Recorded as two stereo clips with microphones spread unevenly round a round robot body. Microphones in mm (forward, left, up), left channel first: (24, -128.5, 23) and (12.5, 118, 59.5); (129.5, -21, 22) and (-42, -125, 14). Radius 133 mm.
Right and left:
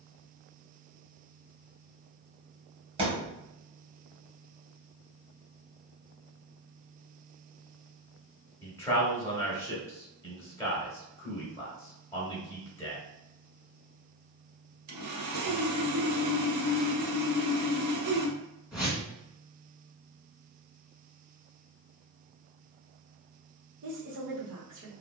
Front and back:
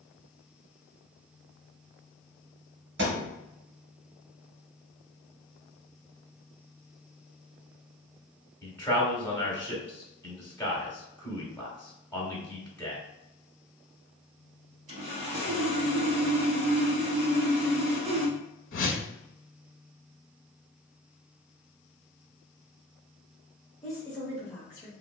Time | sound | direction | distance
3.0 | a thud | 165° left | 0.9 m
8.6 | a man speaking | 45° right | 1.3 m
14.9 | sawing | 145° left | 0.6 m
18.7 | a whoosh | 5° left | 0.8 m
23.8 | a woman speaking | 105° left | 1.0 m